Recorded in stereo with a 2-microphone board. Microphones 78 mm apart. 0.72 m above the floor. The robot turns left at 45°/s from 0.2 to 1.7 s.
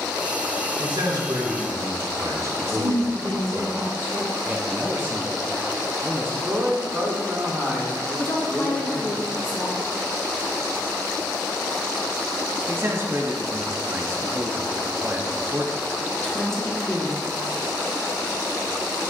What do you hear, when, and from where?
0.8 s a man speaking: 95° right, 1.7 m; by 3.6 s 135° right, 1.7 m
2.6 s a woman speaking: 45° right (ahead or behind), 2.0 m
4.5 s a man speaking: 25° right (ahead or behind), 0.6 m
6.4 s a man speaking: 20° right (ahead or behind), 1.7 m
8.2 s a woman speaking: 25° left (ahead or behind), 1.0 m
12.7 s a man speaking: 35° right (ahead or behind), 0.7 m
16.2 s a woman speaking: 10° left (ahead or behind), 1.6 m